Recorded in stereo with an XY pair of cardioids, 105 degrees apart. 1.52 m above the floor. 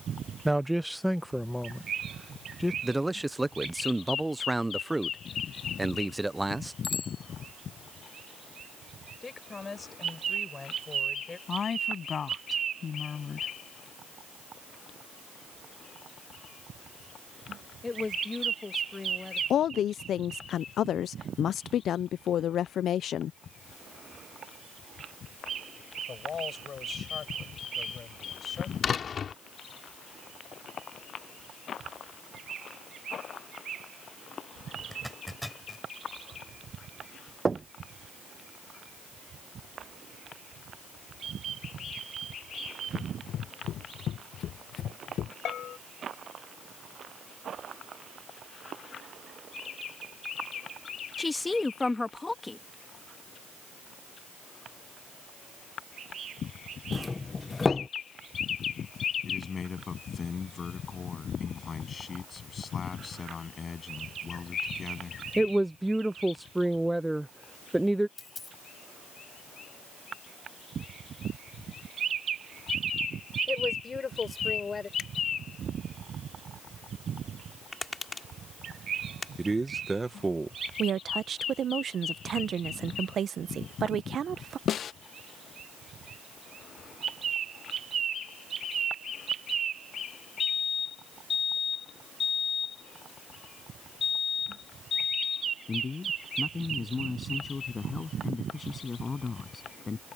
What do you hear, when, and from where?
0.5 s a man speaking: 10° right; by 2.7 s 15° left
2.8 s a man speaking: 10° right
6.8 s a bicycle bell: 35° left
9.2 s a woman speaking: 25° left
11.5 s a woman speaking: 45° left
17.8 s a woman speaking: 25° left
19.5 s a woman speaking: 60° left
26.1 s a man speaking: 45° left
28.8 s a door slam: 50° left
34.9 s a zipper: straight ahead
37.5 s knocking: 25° right
43.0 s running footsteps: 60° left
45.5 s a bell: 65° left
51.2 s a woman speaking: 20° left
56.9 s a doorbell: 25° left
59.2 s a man speaking: 40° left
65.4 s a woman speaking: 5° right
68.2 s a dropped coin: 20° left
73.5 s a woman speaking: 35° left
75.0 s a finger snap: 60° left
77.7 s tapping: 25° left
79.4 s a man speaking: 20° right
80.8 s a woman speaking: 50° right
84.7 s a snare drum: 55° left
90.4 s a fire alarm: 45° left
95.7 s a man speaking: 30° left